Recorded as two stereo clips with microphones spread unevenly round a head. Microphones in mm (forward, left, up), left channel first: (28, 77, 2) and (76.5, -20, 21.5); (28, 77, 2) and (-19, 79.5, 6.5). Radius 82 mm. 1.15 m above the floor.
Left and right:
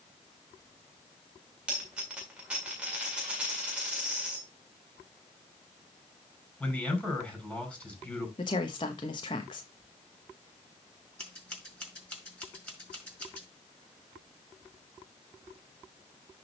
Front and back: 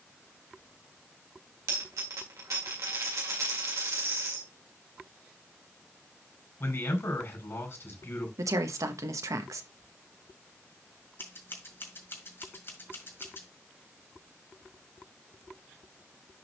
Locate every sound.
1.7 s a dropped coin: 145° right, 1.7 m
6.6 s a man speaking: 35° left, 5.5 m
8.4 s a woman speaking: 175° left, 1.1 m
11.2 s scissors: 35° left, 5 m